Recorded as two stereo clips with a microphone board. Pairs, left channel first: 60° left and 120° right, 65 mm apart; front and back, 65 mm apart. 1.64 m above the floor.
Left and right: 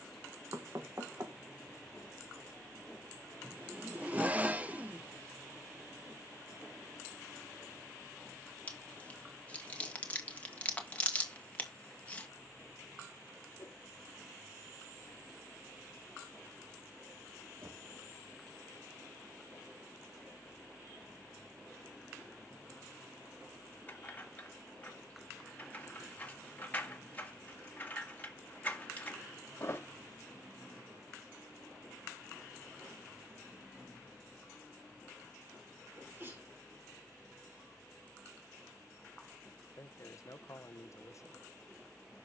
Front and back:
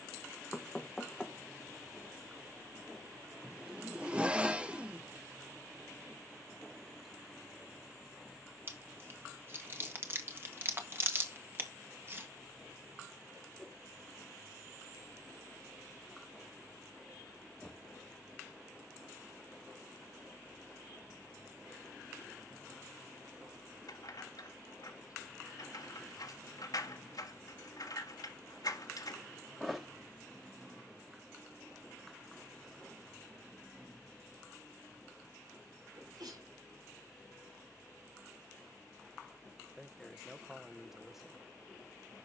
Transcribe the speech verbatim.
There is no call on me to listen.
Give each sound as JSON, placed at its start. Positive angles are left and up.
{"t": 0.5, "sound": "knocking", "azimuth_deg": -85, "distance_m": 1.4}
{"t": 3.4, "sound": "a zipper", "azimuth_deg": -140, "distance_m": 0.7}
{"t": 8.7, "sound": "chewing", "azimuth_deg": 130, "distance_m": 1.7}
{"t": 13.6, "sound": "a whoosh", "azimuth_deg": 75, "distance_m": 1.6}
{"t": 17.6, "sound": "knocking", "azimuth_deg": -90, "distance_m": 3.0}
{"t": 23.9, "sound": "keys jangling", "azimuth_deg": -5, "distance_m": 2.0}
{"t": 29.6, "sound": "a thud", "azimuth_deg": 95, "distance_m": 1.9}
{"t": 36.0, "sound": "a sneeze", "azimuth_deg": -175, "distance_m": 5.5}
{"t": 39.8, "sound": "a man speaking", "azimuth_deg": 95, "distance_m": 1.0}